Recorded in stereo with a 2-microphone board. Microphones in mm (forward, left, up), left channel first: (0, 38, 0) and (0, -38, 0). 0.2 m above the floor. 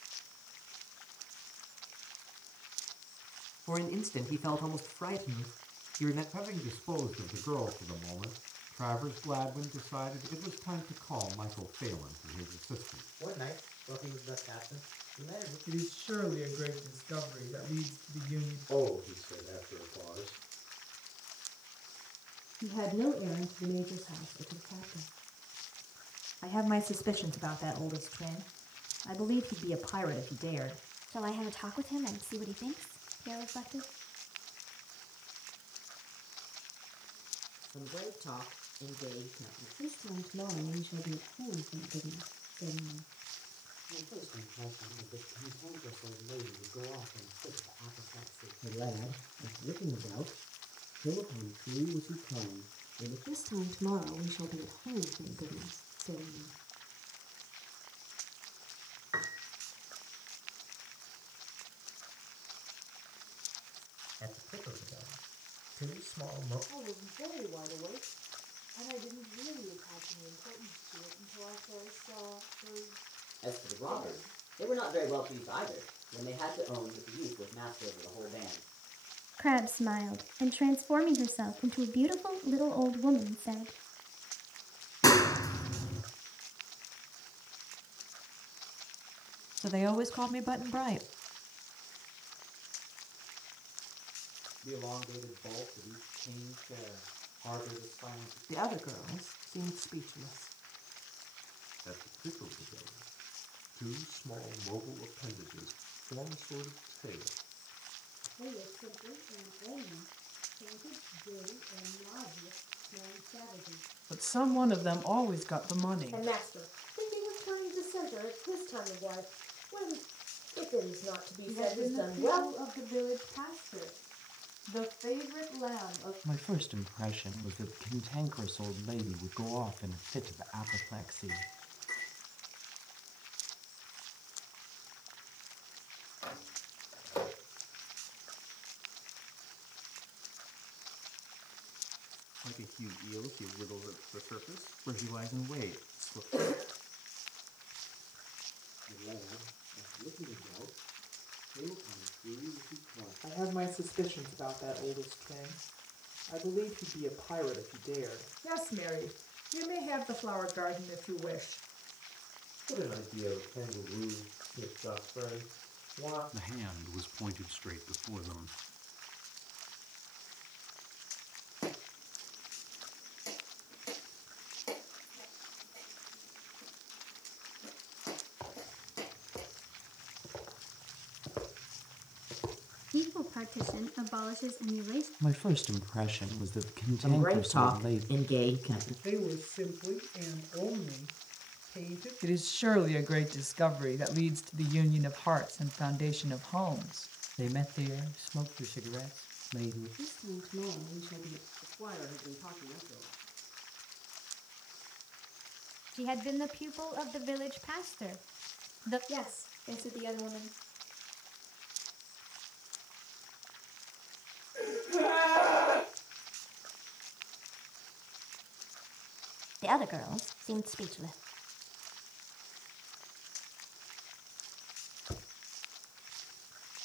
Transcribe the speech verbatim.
For an instant, he felt almost frightened. He remembered having disposed of the girl for the moment. Travers Gladwin decided it was time to call Michael Phelan to his assistance. Fortnight, talking with the captain. It is surely a great discovery that leads to the union. Oh, he said after a pause. He had no errand to the Major's house or to the captain. I have my suspicions about that oldest twin. I believe he'd be a pirate if he dared. Shall I have a talk with him and see what he thinks? Pierre reflected. Some great talk, engaged nothing. This time tomorrow we shall be at home from the business. Then, my first impression is that his handsome old lady would go off and fit the apoplexy. The lad, after looking about, came upon a tree which he climbed. And at this time tomorrow we shall be at home from the business. Then, at the tip of the bell, two small mo- I was very wide awake, and I didn't really attach any importance to it until after I saw those... As for the robbers, they were not very well pleased either, when they had to own that the youth was master over the whole band. Crabbe smiled, and transforming herself into a beautiful little old woman, said, So they always called me Button Bright. The elongated bolt of each chain chair harbored a silence. The other girls seemed speechless. At the tip of the bell, two small mobile appendages formed a sort of tail. Tail simple and only, painted, dirty, and nauseous, smelling savages. But some one of them always got the money. And master, thinking of turning dissenter at this time of life, when, if it is not to be he said, is done well of the village pasture. The favorite lamb of... My first impression was that the cantankerous old lady would go off in a fit of apoplexy. Like a huge eel, she wriggles at the surface, where she lies in wait, swiftly. The lad, after looking about, I have my suspicions about that oldest twin. I believe he'd be a pirate if he dared. Yes, Mary. You may have the flower garden if you wish. What an idea of kangaroo, sniffed Joffrey. What? The hand was pointed straight before them. Partition abolishes emulation. My first impression was that the cantankerous old lady engaged company. They were simply and only painted. It is surely a great discovery that leads to the union of hearts and foundation of homes. They met there, smoked their cigarettes, made with. This time tomorrow we shall be. The squire has been talking after all. She had been the pupil of the village pastor. The yes, answered the young woman. The other girls seemed speechless.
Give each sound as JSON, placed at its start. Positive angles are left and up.
{"t": 3.7, "sound": "a man speaking", "side_deg": 40, "distance_m": 2.0}
{"t": 6.3, "sound": "a man speaking", "side_deg": -20, "distance_m": 2.0}
{"t": 13.2, "sound": "a man speaking", "side_deg": 75, "distance_m": 9.5}
{"t": 15.7, "sound": "a woman speaking", "side_deg": -5, "distance_m": 3.0}
{"t": 18.7, "sound": "a man speaking", "side_deg": 80, "distance_m": 8.0}
{"t": 22.6, "sound": "a woman speaking", "side_deg": 55, "distance_m": 2.5}
{"t": 26.4, "sound": "a woman speaking", "side_deg": 45, "distance_m": 2.5}
{"t": 31.1, "sound": "a woman speaking", "side_deg": 5, "distance_m": 1.2}
{"t": 37.7, "sound": "a woman speaking", "side_deg": 65, "distance_m": 3.5}
{"t": 39.8, "sound": "a woman speaking", "side_deg": 70, "distance_m": 4.5}
{"t": 43.9, "sound": "a woman speaking", "side_deg": 45, "distance_m": 7.5}
{"t": 48.6, "sound": "a man speaking", "side_deg": 65, "distance_m": 3.0}
{"t": 53.3, "sound": "a woman speaking", "side_deg": -50, "distance_m": 1.5}
{"t": 59.1, "sound": "a piano", "side_deg": -55, "distance_m": 0.9}
{"t": 64.2, "sound": "a man speaking", "side_deg": -45, "distance_m": 3.0}
{"t": 66.7, "sound": "a woman speaking", "side_deg": 75, "distance_m": 7.0}
{"t": 73.4, "sound": "a man speaking", "side_deg": 80, "distance_m": 8.0}
{"t": 79.4, "sound": "a woman speaking", "side_deg": -25, "distance_m": 1.3}
{"t": 85.0, "sound": "a clap", "side_deg": 55, "distance_m": 1.9}
{"t": 89.6, "sound": "a woman speaking", "side_deg": -5, "distance_m": 1.3}
{"t": 94.6, "sound": "a man speaking", "side_deg": 75, "distance_m": 6.5}
{"t": 98.5, "sound": "a woman speaking", "side_deg": 50, "distance_m": 2.0}
{"t": 101.8, "sound": "a man speaking", "side_deg": 50, "distance_m": 2.5}
{"t": 108.4, "sound": "a woman speaking", "side_deg": 65, "distance_m": 3.5}
{"t": 114.1, "sound": "a woman speaking", "side_deg": 5, "distance_m": 1.4}
{"t": 116.1, "sound": "a woman speaking", "side_deg": 60, "distance_m": 5.5}
{"t": 121.4, "sound": "a woman speaking", "side_deg": 45, "distance_m": 8.0}
{"t": 126.2, "sound": "a woman speaking", "side_deg": -15, "distance_m": 1.3}
{"t": 130.7, "sound": "a microwave", "side_deg": 75, "distance_m": 9.0}
{"t": 136.2, "sound": "a microwave", "side_deg": 45, "distance_m": 6.0}
{"t": 142.4, "sound": "a man speaking", "side_deg": 40, "distance_m": 1.7}
{"t": 146.3, "sound": "a cough", "side_deg": 50, "distance_m": 6.5}
{"t": 148.9, "sound": "a man speaking", "side_deg": 75, "distance_m": 9.0}
{"t": 153.2, "sound": "a woman speaking", "side_deg": 35, "distance_m": 5.5}
{"t": 158.4, "sound": "a woman speaking", "side_deg": 50, "distance_m": 3.0}
{"t": 162.7, "sound": "a man speaking", "side_deg": 75, "distance_m": 5.5}
{"t": 166.3, "sound": "a man speaking", "side_deg": -15, "distance_m": 1.3}
{"t": 171.6, "sound": "chopping", "side_deg": 60, "distance_m": 8.5}
{"t": 178.4, "sound": "footsteps", "side_deg": 45, "distance_m": 6.0}
{"t": 182.9, "sound": "a woman speaking", "side_deg": -35, "distance_m": 2.0}
{"t": 185.2, "sound": "a woman speaking", "side_deg": -5, "distance_m": 1.0}
{"t": 187.0, "sound": "a woman speaking", "side_deg": 40, "distance_m": 2.5}
{"t": 189.0, "sound": "a woman speaking", "side_deg": 20, "distance_m": 4.5}
{"t": 192.2, "sound": "a woman speaking", "side_deg": -5, "distance_m": 1.0}
{"t": 197.4, "sound": "a man speaking", "side_deg": -20, "distance_m": 1.0}
{"t": 200.0, "sound": "a woman speaking", "side_deg": 65, "distance_m": 4.0}
{"t": 201.6, "sound": "a man speaking", "side_deg": 35, "distance_m": 3.0}
{"t": 205.9, "sound": "a woman speaking", "side_deg": -5, "distance_m": 1.0}
{"t": 209.1, "sound": "a woman speaking", "side_deg": 35, "distance_m": 4.5}
{"t": 214.6, "sound": "a gasp", "side_deg": 55, "distance_m": 7.5}
{"t": 219.6, "sound": "a woman speaking", "side_deg": 10, "distance_m": 1.0}
{"t": 225.1, "sound": "footsteps", "side_deg": 65, "distance_m": 1.0}